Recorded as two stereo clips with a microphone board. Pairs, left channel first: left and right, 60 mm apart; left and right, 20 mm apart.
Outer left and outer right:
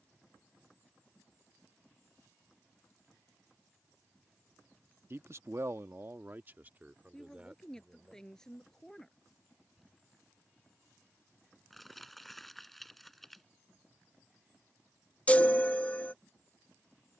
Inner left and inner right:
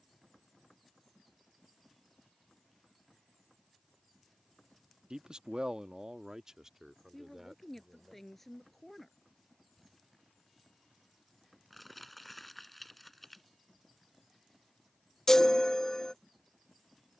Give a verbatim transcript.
Keepest well in all Wrychester under we were that. looking at the things in the corner.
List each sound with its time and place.
5.1 s a man speaking: 40° right (ahead or behind); by 8.1 s 20° right (ahead or behind)
7.1 s a woman speaking: 10° left (ahead or behind)
9.8 s crumpling: centre (ahead or behind)
15.3 s a chime: 20° left (ahead or behind)